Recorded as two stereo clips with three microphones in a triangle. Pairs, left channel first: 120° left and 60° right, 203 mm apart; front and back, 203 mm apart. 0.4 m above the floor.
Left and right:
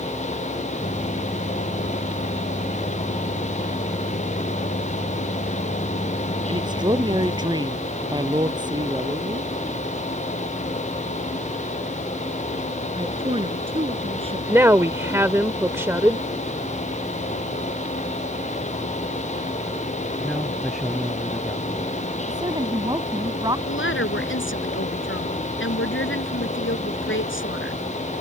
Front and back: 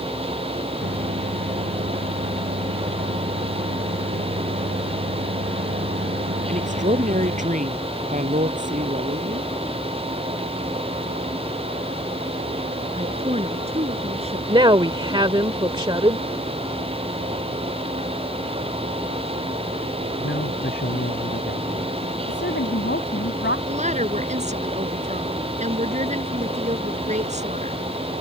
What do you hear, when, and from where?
0.8 s a microwave: 170° left
6.5 s a woman speaking: 130° right
12.9 s a woman speaking: 120° right
14.5 s a woman speaking: 130° right
20.2 s a man speaking: 30° left
22.3 s a woman speaking: 10° left
23.7 s a woman speaking: 125° left